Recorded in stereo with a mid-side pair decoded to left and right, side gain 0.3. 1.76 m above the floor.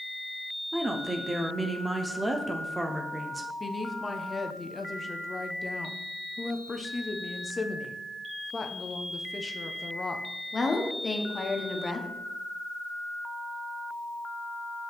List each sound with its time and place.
0.7 s a woman speaking: 35° right, 0.7 m
3.6 s a woman speaking: 30° left, 0.7 m
10.5 s a woman speaking: 35° left, 1.3 m